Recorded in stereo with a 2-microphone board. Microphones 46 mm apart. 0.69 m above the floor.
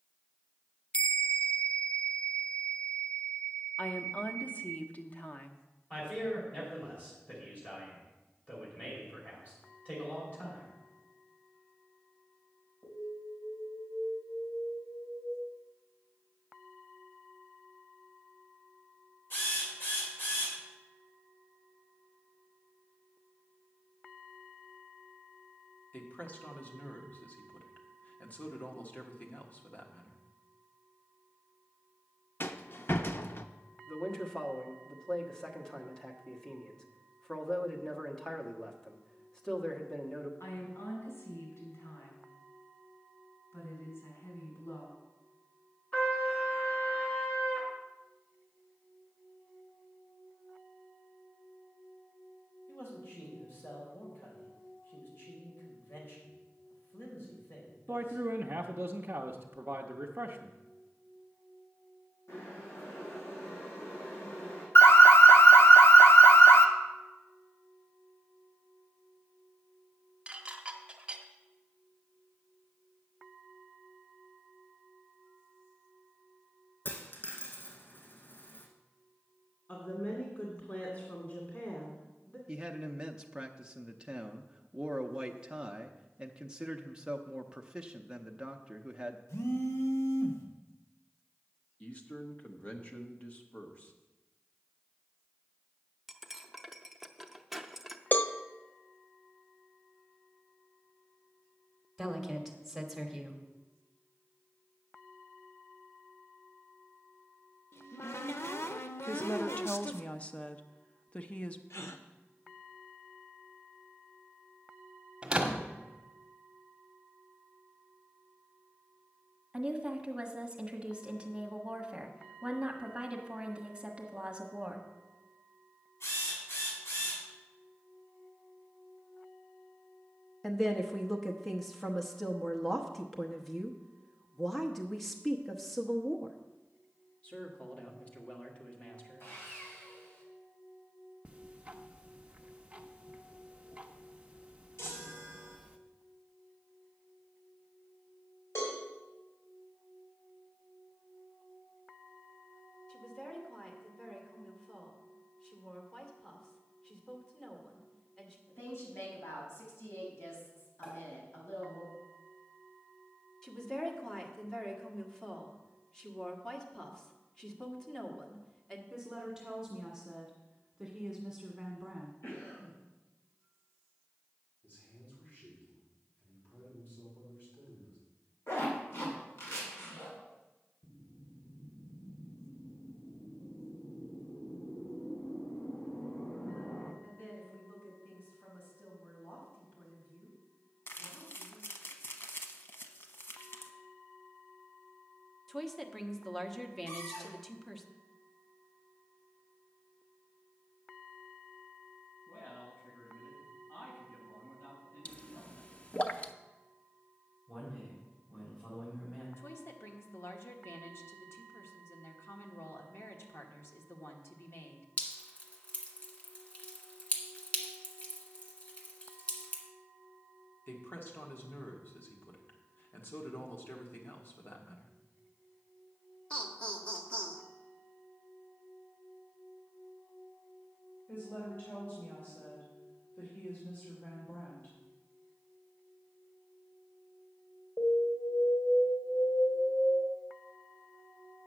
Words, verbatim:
I am undeceived in time. They pressed on his nerves, as he put it, and so did almost everything else, for that matter. The winter following, the plague a second time attacked the Athenians, for although it had never entirely left them, still there had been a notable... I am undeceived in time, but it is a heavy blow. She wasn't cheating herself or cutting. She was cheating convention, a flimsy thing. So I threw in half a dozen cows to provide the refreshment. Of the many good plants from Japan, he had an immense practice in the town, wore a white tie, and considered himself more proficient than the doctor who had... Eastern Convention dispersed. Delicate, said Sir Hugh. His letter tells me, I said, that he is... A new factor was thus introduced into naval warfare, one not provided for in the accepted laws of war. And then if we look at things from a still more lofty point of view, why do we speak of civil war? Sir called out Mister Weller to his master. She was very quiet and very comme il faut. She wore white puffs, she spoke to no one, and she... Things should make about sixty-eight discs a minute, a little more. She was very quiet and very comme il faut. She wore white puffs, she spoke to no one, and... His letter tells me, I said, that he is Mister Van Bran. His hands were shaking, and he prided himself on their steadiness. And then if we look at things from a still more lofty point of view, choice that brings the larger advantage to the two persons. Well, Trigger admitted, I can get along without any development. One day, when following her man... Choice that brings the larger advantage to the two persons in their common role of marriage partners is the one to be made. They pressed on his nerves, as he put it, and so did almost everything else, for that matter. His letter tells me, I said, that he is Mister Van Brandt.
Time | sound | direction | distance
0.9 | a bell | 25° left (ahead or behind) | 0.5 m
3.8 | a woman speaking | 35° left (ahead or behind) | 0.8 m
5.9 | a man speaking | 30° left (ahead or behind) | 3 m
12.8 | an alarm | 60° left (ahead or behind) | 3 m
19.3 | a drill | 55° left (ahead or behind) | 3 m
25.9 | a woman speaking | 35° left (ahead or behind) | 1.4 m
32.4 | a rattle | 50° left (ahead or behind) | 0.5 m
33.9 | a man speaking | 15° left (ahead or behind) | 1.2 m
40.4 | a woman speaking | 75° left (ahead or behind) | 4.5 m
45.9 | a trumpet | 30° left (ahead or behind) | 3 m
52.7 | a man speaking | 55° left (ahead or behind) | 4 m
57.9 | a man speaking | 45° right (ahead or behind) | 0.7 m
62.3 | boiling | 80° left | 5.5 m
64.8 | an alarm | 60° left (ahead or behind) | 0.8 m
70.3 | dishes clattering | 20° right (ahead or behind) | 1.0 m
76.8 | a dropped coin | 45° left (ahead or behind) | 2 m
79.7 | a woman speaking | 40° left (ahead or behind) | 2 m
82.5 | a man speaking | 15° right (ahead or behind) | 0.6 m
89.3 | a phone buzzing | 85° left | 1.2 m
91.8 | a man speaking | 35° left (ahead or behind) | 1.1 m
96.1 | cutlery clinking | 5° right (ahead or behind) | 0.6 m
98.1 | a cowbell | 40° left (ahead or behind) | 0.5 m
102.0 | a woman speaking | centre (ahead or behind) | 1.6 m
107.7 | a cupboard door | 65° left (ahead or behind) | 0.5 m
109.1 | a woman speaking | 30° left (ahead or behind) | 0.6 m
111.7 | a gasp | 70° left (ahead or behind) | 0.7 m
115.2 | a door slam | 20° right (ahead or behind) | 1.2 m
119.5 | a woman speaking | 20° right (ahead or behind) | 1.4 m
126.0 | a drill | 80° left | 5.5 m
130.4 | a woman speaking | 10° left (ahead or behind) | 0.8 m
137.2 | a man speaking | 30° left (ahead or behind) | 1.7 m
139.2 | sawing | 60° left (ahead or behind) | 2.5 m
141.2 | ticking | 25° right (ahead or behind) | 0.8 m
144.8 | a chime | 65° left (ahead or behind) | 2.5 m
148.6 | a cowbell | 75° left (ahead or behind) | 4 m
152.9 | a woman speaking | 15° left (ahead or behind) | 2 m
158.5 | a woman speaking | 70° left (ahead or behind) | 4.5 m
160.8 | a pop | 25° left (ahead or behind) | 4 m
163.4 | a woman speaking | 15° left (ahead or behind) | 1.5 m
168.9 | a woman speaking | 10° right (ahead or behind) | 1.5 m
172.2 | a cough | 70° left (ahead or behind) | 4 m
174.6 | a man speaking | 45° left (ahead or behind) | 5 m
178.5 | a zipper | 70° left (ahead or behind) | 2.5 m
180.8 | a whoosh | 25° left (ahead or behind) | 1.2 m
187.0 | a woman speaking | 45° left (ahead or behind) | 5 m
190.9 | crumpling | 55° left (ahead or behind) | 0.9 m
195.5 | a woman speaking | 5° left (ahead or behind) | 0.9 m
196.9 | a cupboard door | 85° left | 3 m
202.3 | a man speaking | 60° left (ahead or behind) | 4.5 m
205.1 | a pop | 30° left (ahead or behind) | 0.6 m
207.5 | a man speaking | 35° left (ahead or behind) | 4 m
209.4 | a woman speaking | 65° left (ahead or behind) | 1.4 m
215.0 | dripping | 30° left (ahead or behind) | 1.5 m
220.7 | a woman speaking | 50° left (ahead or behind) | 1.4 m
226.3 | laughter | 25° left (ahead or behind) | 1.7 m
231.1 | a woman speaking | 45° left (ahead or behind) | 2.5 m
237.8 | an alarm | 60° left (ahead or behind) | 2 m